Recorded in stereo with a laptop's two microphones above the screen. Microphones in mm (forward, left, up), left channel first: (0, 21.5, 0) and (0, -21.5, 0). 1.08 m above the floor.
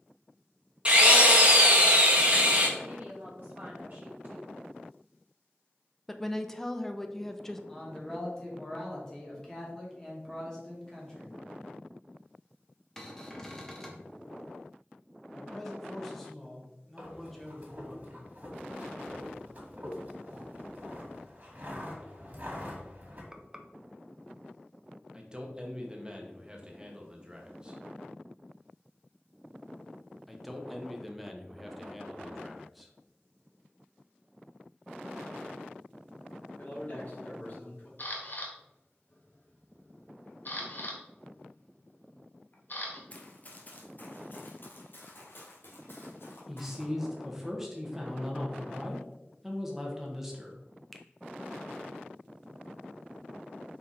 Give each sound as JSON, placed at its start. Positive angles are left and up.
{"t": 0.8, "sound": "a drill", "side_deg": -30, "distance_m": 1.7}
{"t": 2.8, "sound": "a woman speaking", "side_deg": -50, "distance_m": 1.1}
{"t": 6.1, "sound": "a woman speaking", "side_deg": 10, "distance_m": 0.7}
{"t": 7.7, "sound": "a man speaking", "side_deg": 15, "distance_m": 1.6}
{"t": 13.0, "sound": "a cupboard door", "side_deg": 10, "distance_m": 1.4}
{"t": 15.3, "sound": "a man speaking", "side_deg": 5, "distance_m": 1.2}
{"t": 17.0, "sound": "breathing", "side_deg": -40, "distance_m": 2.5}
{"t": 23.3, "sound": "frying", "side_deg": -20, "distance_m": 0.8}
{"t": 25.1, "sound": "a man speaking", "side_deg": -20, "distance_m": 0.9}
{"t": 30.3, "sound": "a man speaking", "side_deg": 0, "distance_m": 0.7}
{"t": 36.6, "sound": "a man speaking", "side_deg": 45, "distance_m": 3.0}
{"t": 38.0, "sound": "a camera shutter", "side_deg": 50, "distance_m": 1.0}
{"t": 43.1, "sound": "running footsteps", "side_deg": 35, "distance_m": 1.3}
{"t": 46.5, "sound": "a man speaking", "side_deg": -5, "distance_m": 1.3}
{"t": 50.9, "sound": "a finger snap", "side_deg": 5, "distance_m": 0.5}